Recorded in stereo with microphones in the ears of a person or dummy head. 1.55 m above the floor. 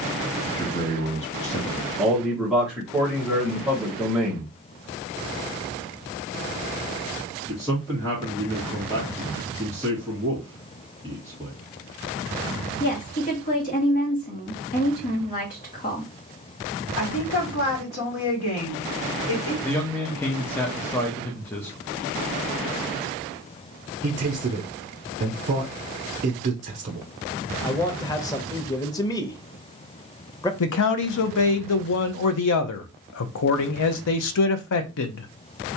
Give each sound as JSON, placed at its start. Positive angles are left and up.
{"t": 0.4, "sound": "a man speaking", "side_deg": 25, "distance_m": 1.2}
{"t": 2.0, "sound": "a man speaking", "side_deg": -5, "distance_m": 1.3}
{"t": 7.5, "sound": "a man speaking", "side_deg": 15, "distance_m": 2.0}
{"t": 12.8, "sound": "a woman speaking", "side_deg": 40, "distance_m": 1.3}
{"t": 17.0, "sound": "a woman speaking", "side_deg": 70, "distance_m": 1.7}
{"t": 19.6, "sound": "a man speaking", "side_deg": 10, "distance_m": 0.6}
{"t": 24.0, "sound": "a man speaking", "side_deg": -40, "distance_m": 0.6}
{"t": 27.6, "sound": "a man speaking", "side_deg": 20, "distance_m": 0.6}
{"t": 30.6, "sound": "a man speaking", "side_deg": 65, "distance_m": 0.6}